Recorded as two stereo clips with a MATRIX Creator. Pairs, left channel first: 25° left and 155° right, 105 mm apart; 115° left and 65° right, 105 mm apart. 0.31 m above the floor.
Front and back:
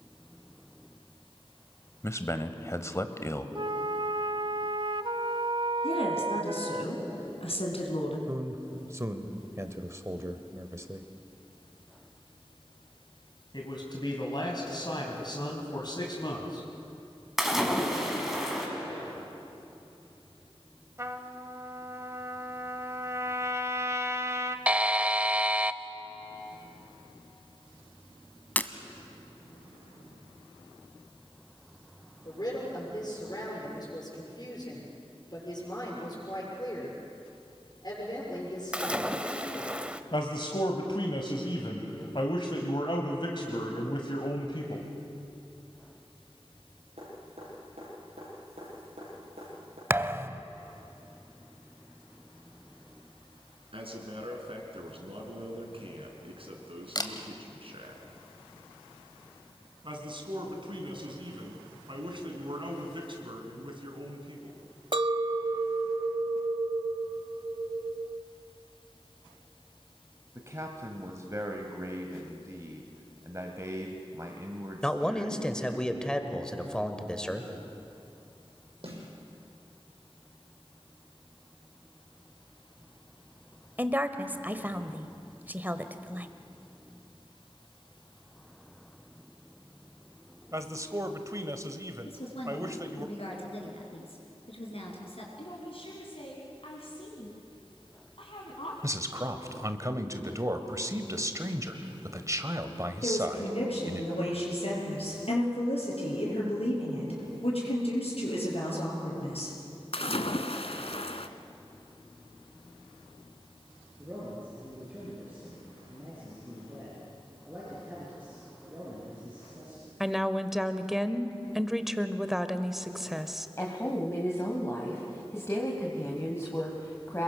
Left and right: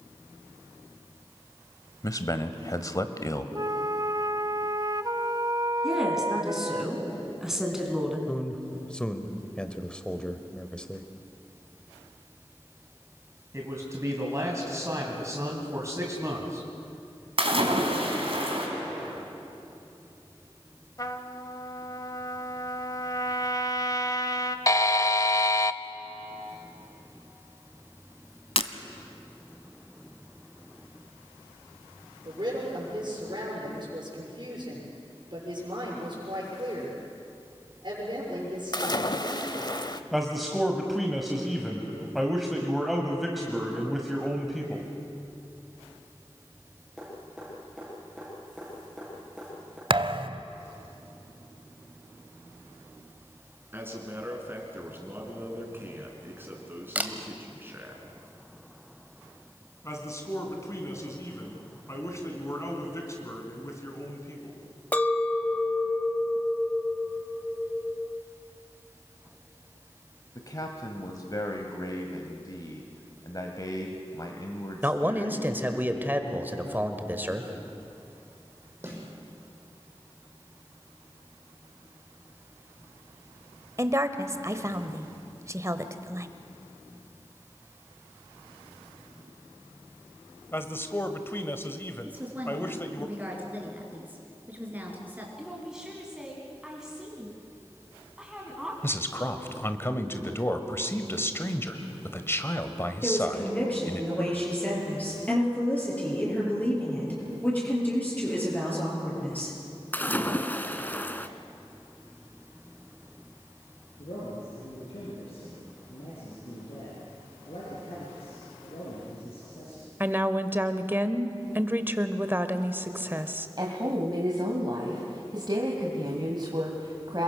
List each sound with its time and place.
2.0 s a man speaking: 70° left, 1.2 m
3.5 s a flute: 120° right, 0.5 m
5.8 s a woman speaking: 20° left, 3.5 m
8.3 s a man speaking: 175° right, 1.2 m
13.5 s a man speaking: 10° right, 2.5 m
17.4 s a splash: 70° right, 3 m
21.0 s a trumpet: 150° left, 1.0 m
24.7 s a buzzer: 135° left, 0.5 m
28.6 s breaking glass: 95° left, 0.9 m
32.2 s a woman speaking: 25° right, 6.5 m
38.7 s a splash: 130° left, 0.8 m
40.1 s a man speaking: 20° left, 1.7 m
47.0 s dripping: 160° right, 8.5 m
49.9 s a thud: 95° right, 0.6 m
53.7 s a man speaking: 135° right, 4 m
57.0 s a camera shutter: straight ahead, 1.5 m
59.8 s a man speaking: 170° left, 3.5 m
64.9 s a clink: 175° right, 0.8 m
70.3 s a man speaking: 150° left, 1.5 m
74.8 s a man speaking: 45° right, 1.5 m
78.8 s a snare drum: 135° right, 6.5 m
83.8 s a woman speaking: 100° right, 1.1 m
90.5 s a man speaking: 165° left, 1.4 m
92.1 s a woman speaking: 5° left, 4.5 m
95.4 s a woman speaking: 15° left, 2.5 m
98.8 s a man speaking: 165° left, 1.4 m
103.0 s a woman speaking: 40° left, 7 m
109.9 s a splash: 40° left, 1.1 m
114.0 s a man speaking: 130° left, 5.5 m
120.0 s a woman speaking: 75° right, 1.0 m
123.6 s a woman speaking: 35° right, 2 m